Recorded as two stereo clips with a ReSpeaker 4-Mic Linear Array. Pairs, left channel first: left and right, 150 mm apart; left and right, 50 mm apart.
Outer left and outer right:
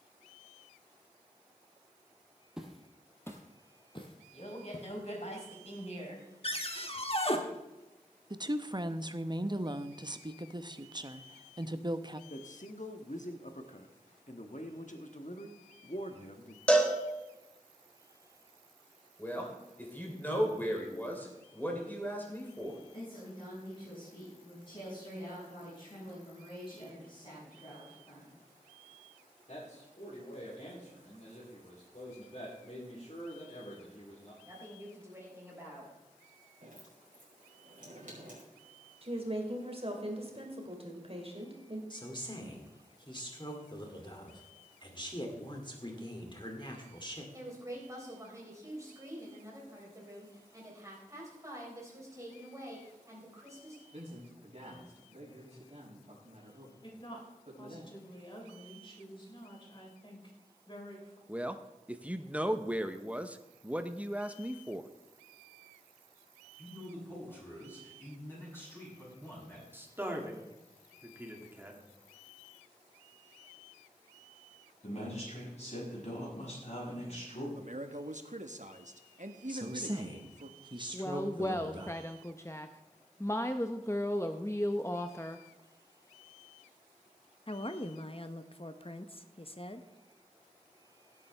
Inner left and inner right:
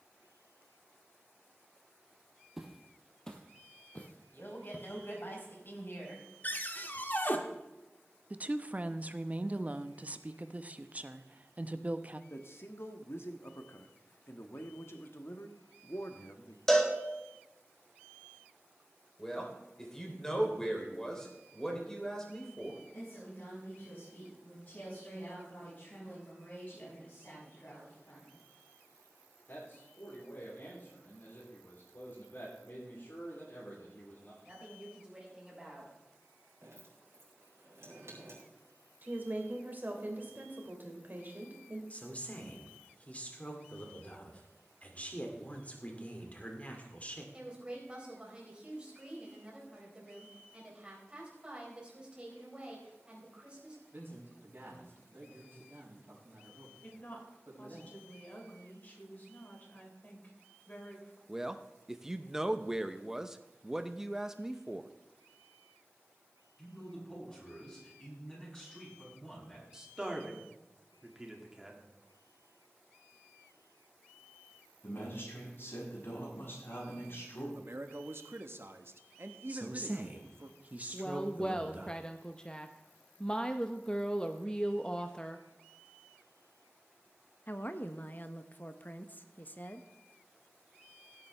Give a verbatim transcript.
You'll get no good by sleeping here. The two friends remained alone to speak of the future and to Bill Cap. That single whizzing uppercut and the way in which it was delivered warned him. Well, if you know where he was, what did you ask me for? And so Don leaped to his feet, with tail straight out, body trembling from rage under the savage growl of the gun. That sporty way of answering, as if he was closing bet, made me surer than ever that he was not. Nothing you can do anything about. She is making herself indispensable to the patient. And so saying, he stroked the little dove, and she at once regained her natural shape. There was great bustle behind a huge screen in another part of the room, and at half past five this was taken away, and the Christmas... Vincent, aghast, begged her to sit down and talk about her hope. If not positively ugly, she was not, I think, very... Well, if you know where he was, what did you ask me for? You know the poulterers in the next street but one that... Starving, repeated the cat. The magistrate said the dog must have an extraordinary... America was criticized, and even... So saying, for... he Well, well, cried Uncle Jack. My little girl, a real author. How are you, my unlooked-for prince? He said.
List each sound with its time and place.
2.6 s footsteps: 5° right (ahead or behind), 1.7 m; by 4.9 s 50° left (ahead or behind), 2.5 m
4.3 s a man speaking: 50° left (ahead or behind), 4 m
6.4 s a cupboard door: 40° left (ahead or behind), 1.2 m
8.3 s a woman speaking: 30° right (ahead or behind), 0.7 m
12.3 s a man speaking: 60° left (ahead or behind), 1.1 m
16.7 s a cowbell: 10° left (ahead or behind), 1.7 m
19.2 s a man speaking: 15° left (ahead or behind), 3 m
22.9 s a woman speaking: 35° left (ahead or behind), 6 m
29.5 s a man speaking: 50° left (ahead or behind), 3 m
34.4 s a woman speaking: 20° right (ahead or behind), 4.5 m
36.6 s dripping: 65° right (ahead or behind), 5 m
39.0 s a woman speaking: 45° right (ahead or behind), 2.5 m
41.9 s a woman speaking: 30° left (ahead or behind), 2.5 m
47.3 s a woman speaking: 20° right (ahead or behind), 4 m
53.9 s a man speaking: 50° right (ahead or behind), 5 m
56.8 s a woman speaking: 35° left (ahead or behind), 3.5 m
61.3 s a man speaking: 10° right (ahead or behind), 0.6 m
66.6 s a man speaking: 15° left (ahead or behind), 6 m
69.7 s a man speaking: 15° right (ahead or behind), 2 m
74.8 s a man speaking: 50° left (ahead or behind), 6.5 m
77.5 s a man speaking: 60° right (ahead or behind), 1.0 m
79.5 s a woman speaking: 35° right (ahead or behind), 1.0 m
80.9 s a woman speaking: 20° left (ahead or behind), 0.6 m
87.5 s a woman speaking: 40° left (ahead or behind), 0.7 m